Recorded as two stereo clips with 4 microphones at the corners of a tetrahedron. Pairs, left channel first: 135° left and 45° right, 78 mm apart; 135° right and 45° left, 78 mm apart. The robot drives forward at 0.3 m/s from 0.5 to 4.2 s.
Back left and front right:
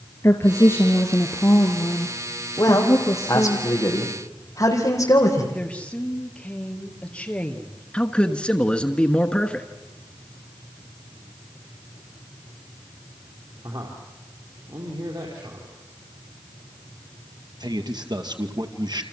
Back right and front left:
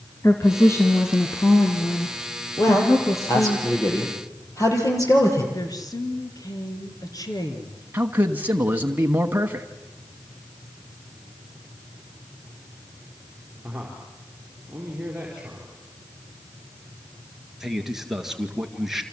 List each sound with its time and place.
0.2 s a woman speaking: 175° right, 1.7 m
2.6 s a man speaking: 175° right, 5 m; by 5.4 s straight behind, 5.5 m
5.5 s a woman speaking: 150° right, 3 m
7.9 s a man speaking: 70° left, 1.1 m
13.6 s a man speaking: 30° right, 4 m
17.6 s a man speaking: 40° right, 2 m